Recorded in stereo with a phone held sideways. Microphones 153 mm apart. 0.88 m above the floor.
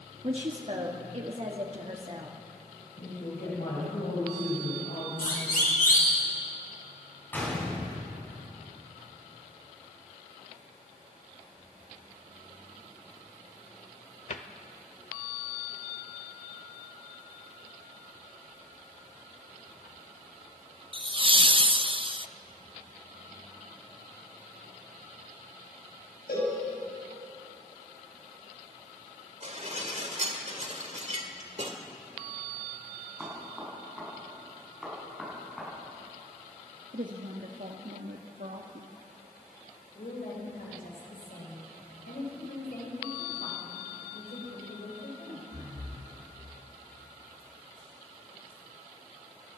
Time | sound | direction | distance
0.2 | a woman speaking | 45° right (ahead or behind) | 1.6 m
3.0 | a woman speaking | 65° left (ahead or behind) | 5.5 m
5.2 | a siren | 70° left (ahead or behind) | 5 m
7.3 | a gunshot | 15° left (ahead or behind) | 8.5 m
14.3 | a cupboard door | 55° left (ahead or behind) | 1.0 m
20.9 | laughter | 35° right (ahead or behind) | 0.7 m
26.3 | a cowbell | 80° left | 6 m
29.4 | dishes clattering | 45° right (ahead or behind) | 2 m
33.2 | knocking | 5° right (ahead or behind) | 7.5 m
36.9 | a woman speaking | 70° right (ahead or behind) | 1.2 m
40.0 | a woman speaking | 75° left (ahead or behind) | 4 m
45.5 | breathing | 55° right (ahead or behind) | 5.5 m
47.4 | a rattle | 40° left (ahead or behind) | 10 m